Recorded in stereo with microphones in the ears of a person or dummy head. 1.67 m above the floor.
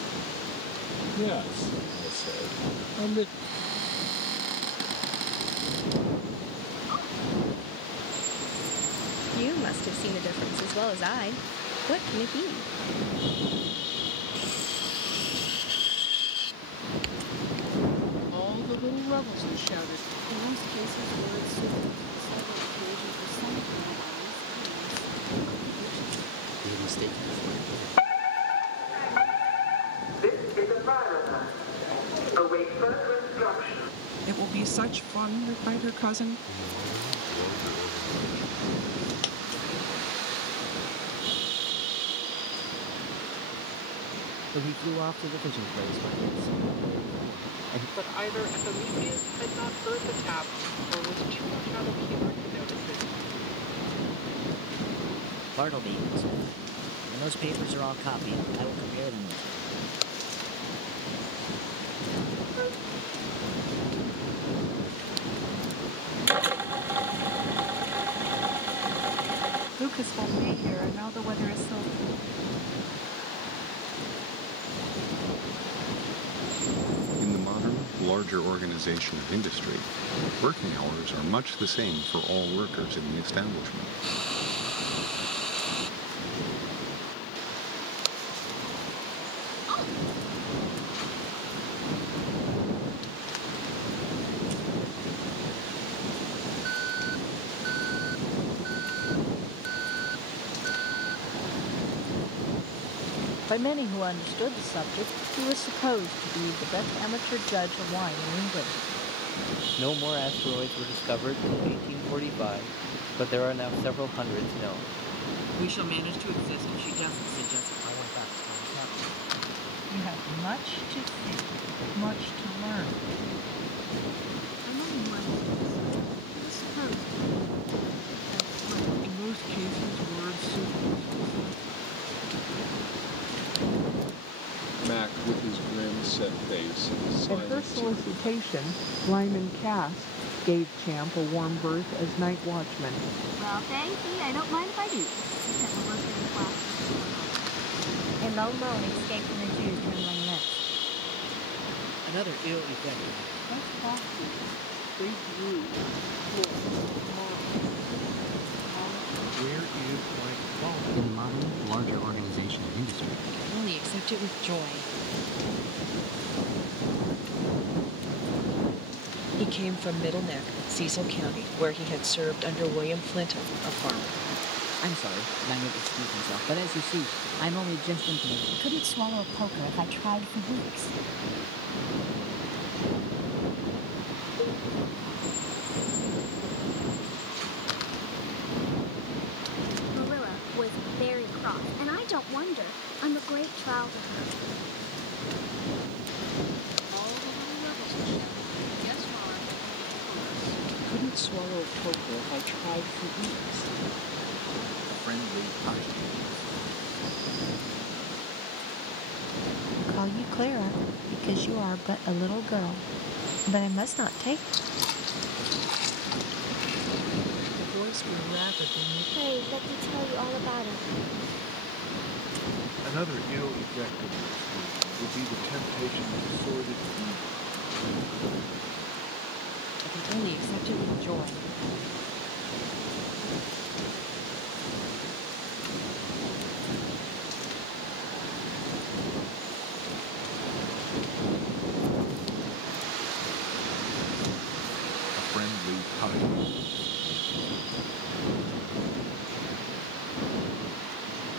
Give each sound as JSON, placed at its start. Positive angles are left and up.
{"t": 1.2, "sound": "a man speaking", "side_deg": 30}
{"t": 3.4, "sound": "a cupboard door", "side_deg": -70}
{"t": 6.9, "sound": "a woman speaking", "side_deg": 55}
{"t": 9.3, "sound": "a woman speaking", "side_deg": 45}
{"t": 14.3, "sound": "cutlery clinking", "side_deg": 25}
{"t": 16.6, "sound": "footsteps", "side_deg": -40}
{"t": 18.3, "sound": "a woman speaking", "side_deg": 60}
{"t": 20.3, "sound": "a woman speaking", "side_deg": -70}
{"t": 26.6, "sound": "a man speaking", "side_deg": -80}
{"t": 28.0, "sound": "a fire alarm", "side_deg": 60}
{"t": 34.3, "sound": "a woman speaking", "side_deg": -65}
{"t": 36.5, "sound": "a man speaking", "side_deg": 90}
{"t": 39.2, "sound": "a dropped coin", "side_deg": 60}
{"t": 44.5, "sound": "a man speaking", "side_deg": -55}
{"t": 48.0, "sound": "a woman speaking", "side_deg": 5}
{"t": 55.6, "sound": "a man speaking", "side_deg": -40}
{"t": 62.5, "sound": "a flute", "side_deg": -40}
{"t": 66.3, "sound": "a drill", "side_deg": -15}
{"t": 69.8, "sound": "a woman speaking", "side_deg": -10}
{"t": 77.2, "sound": "a man speaking", "side_deg": -70}
{"t": 84.0, "sound": "frying", "side_deg": 0}
{"t": 89.7, "sound": "a woman speaking", "side_deg": -80}
{"t": 96.7, "sound": "an alarm", "side_deg": -75}
{"t": 103.5, "sound": "a woman speaking", "side_deg": 20}
{"t": 109.8, "sound": "a man speaking", "side_deg": 10}
{"t": 115.6, "sound": "a woman speaking", "side_deg": -35}
{"t": 117.8, "sound": "a man speaking", "side_deg": 75}
{"t": 119.9, "sound": "a woman speaking", "side_deg": -5}
{"t": 124.7, "sound": "a woman speaking", "side_deg": 60}
{"t": 129.0, "sound": "a woman speaking", "side_deg": -5}
{"t": 134.8, "sound": "a man speaking", "side_deg": 35}
{"t": 137.3, "sound": "a woman speaking", "side_deg": 15}
{"t": 143.4, "sound": "a woman speaking", "side_deg": -10}
{"t": 148.2, "sound": "a woman speaking", "side_deg": -10}
{"t": 152.1, "sound": "a man speaking", "side_deg": -50}
{"t": 153.5, "sound": "a woman speaking", "side_deg": 40}
{"t": 159.4, "sound": "a man speaking", "side_deg": -55}
{"t": 160.9, "sound": "a man speaking", "side_deg": -35}
{"t": 163.3, "sound": "a woman speaking", "side_deg": -50}
{"t": 169.4, "sound": "a woman speaking", "side_deg": 0}
{"t": 174.8, "sound": "a man speaking", "side_deg": -20}
{"t": 178.5, "sound": "a woman speaking", "side_deg": -40}
{"t": 184.4, "sound": "a cowbell", "side_deg": 60}
{"t": 189.9, "sound": "a woman speaking", "side_deg": 80}
{"t": 196.9, "sound": "a woman speaking", "side_deg": 80}
{"t": 200.8, "sound": "a woman speaking", "side_deg": 35}
{"t": 204.9, "sound": "a man speaking", "side_deg": -65}
{"t": 209.8, "sound": "a woman speaking", "side_deg": 35}
{"t": 214.5, "sound": "chewing", "side_deg": 60}
{"t": 217.6, "sound": "a woman speaking", "side_deg": -70}
{"t": 219.2, "sound": "a woman speaking", "side_deg": -30}
{"t": 222.8, "sound": "a man speaking", "side_deg": -10}
{"t": 229.8, "sound": "a woman speaking", "side_deg": 25}
{"t": 245.2, "sound": "a man speaking", "side_deg": -55}